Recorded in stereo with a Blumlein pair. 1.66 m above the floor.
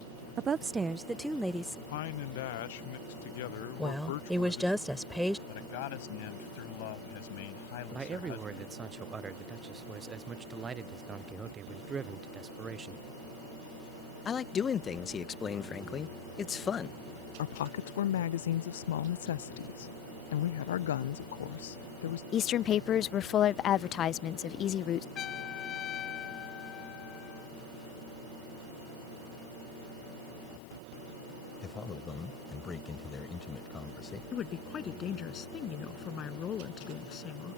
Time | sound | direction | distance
0.4 | a woman speaking | 25° right | ?
1.9 | a man speaking | 55° left | ?
3.8 | a woman speaking | straight ahead | ?
5.5 | a man speaking | 50° left | ?
7.9 | a man speaking | 20° right | ?
14.2 | a man speaking | 25° left | ?
17.4 | a woman speaking | 60° left | ?
22.3 | a woman speaking | 30° left | ?
25.1 | a trumpet | 30° left | ?
31.6 | a man speaking | 20° left | ?
34.3 | a woman speaking | 30° left | ?